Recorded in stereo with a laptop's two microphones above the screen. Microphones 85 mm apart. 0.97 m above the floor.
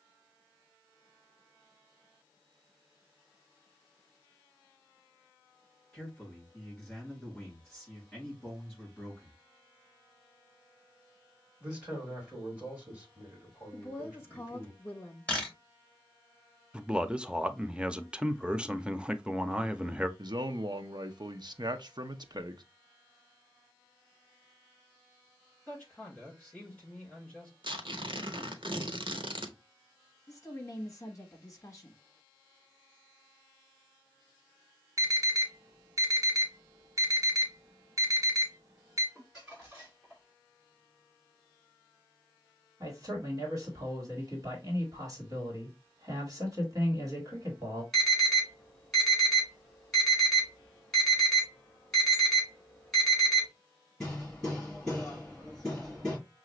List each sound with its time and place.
5.9 s a man speaking: 15° left (ahead or behind), 2.5 m
11.6 s a man speaking: 10° right (ahead or behind), 4.5 m
13.7 s a woman speaking: 25° left (ahead or behind), 1.1 m
15.3 s a camera shutter: 15° left (ahead or behind), 1.7 m
16.7 s a man speaking: 10° right (ahead or behind), 0.5 m
20.2 s a man speaking: 50° right (ahead or behind), 0.5 m
25.7 s a man speaking: 15° left (ahead or behind), 4 m
27.6 s tearing paper: 65° right (ahead or behind), 0.8 m
30.3 s a woman speaking: 35° left (ahead or behind), 1.1 m
35.0 s an alarm: 35° right (ahead or behind), 1.1 m
39.1 s crumpling: 10° right (ahead or behind), 3 m
42.8 s a man speaking: 40° right (ahead or behind), 1.7 m
47.9 s an alarm: 5° left (ahead or behind), 3 m
54.0 s hammering: 10° left (ahead or behind), 3.5 m